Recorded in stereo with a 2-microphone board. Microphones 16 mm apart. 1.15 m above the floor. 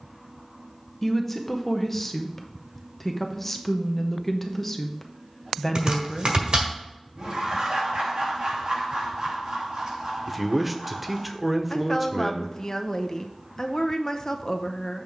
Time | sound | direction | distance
1.0 | a woman speaking | 20° left (ahead or behind) | 0.8 m
5.8 | chopping | 65° right (ahead or behind) | 1.6 m
7.2 | laughter | 55° right (ahead or behind) | 2.5 m
10.3 | a man speaking | 10° right (ahead or behind) | 0.8 m
11.7 | a woman speaking | 35° left (ahead or behind) | 0.7 m